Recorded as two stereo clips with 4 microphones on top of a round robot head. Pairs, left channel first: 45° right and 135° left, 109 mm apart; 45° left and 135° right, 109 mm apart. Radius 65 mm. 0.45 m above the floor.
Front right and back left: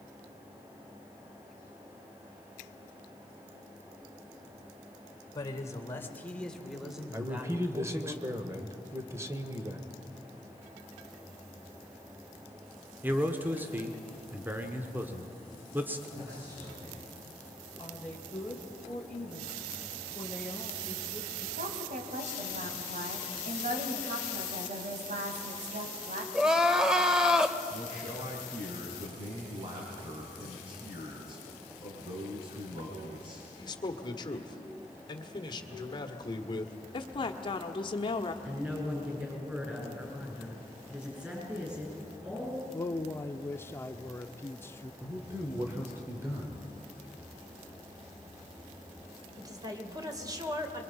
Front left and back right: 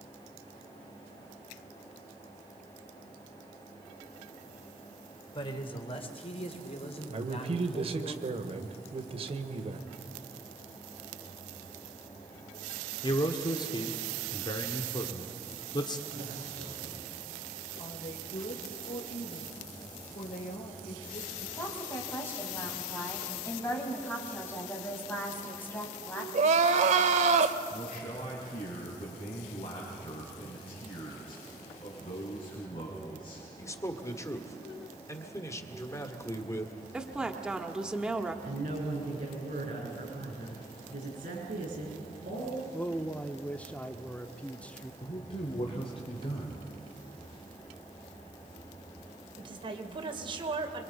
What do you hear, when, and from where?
5.3 s a man speaking: 5° left, 2.5 m; by 8.1 s 80° left, 2.5 m
7.1 s a man speaking: 160° right, 1.5 m
13.0 s a man speaking: 70° left, 1.4 m
16.1 s a man speaking: 170° right, 8 m
17.8 s a woman speaking: 35° left, 2 m
21.6 s a woman speaking: 115° left, 3.5 m
26.3 s crying: 140° right, 1.0 m
27.7 s a man speaking: 85° left, 3.5 m
33.6 s a man speaking: 10° right, 1.7 m
36.9 s a woman speaking: 55° right, 1.2 m
38.4 s a woman speaking: 150° right, 8.5 m
42.7 s a man speaking: 15° right, 0.7 m
45.0 s a man speaking: 70° left, 1.9 m
49.4 s a woman speaking: 170° right, 2.5 m